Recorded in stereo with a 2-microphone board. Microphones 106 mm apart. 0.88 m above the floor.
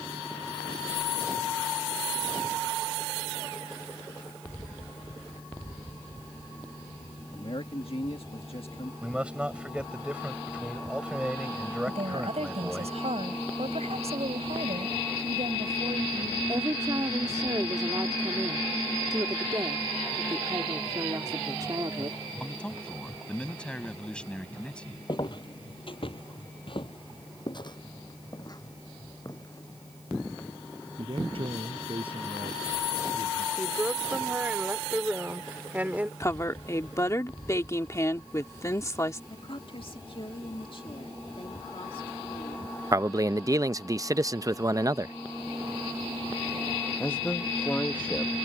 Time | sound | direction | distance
7.3 | a man speaking | 60° left (ahead or behind) | ?
9.0 | a man speaking | 10° right (ahead or behind) | ?
11.9 | a woman speaking | 85° right | ?
16.5 | a woman speaking | 35° right (ahead or behind) | ?
22.4 | a man speaking | 10° left (ahead or behind) | ?
25.1 | footsteps | 45° left (ahead or behind) | ?
31.0 | a man speaking | 55° right (ahead or behind) | ?
33.6 | a woman speaking | 15° right (ahead or behind) | ?
36.2 | a woman speaking | 30° left (ahead or behind) | ?
39.3 | a woman speaking | 55° left (ahead or behind) | ?
42.9 | a man speaking | 35° right (ahead or behind) | ?
47.0 | a man speaking | 15° left (ahead or behind) | ?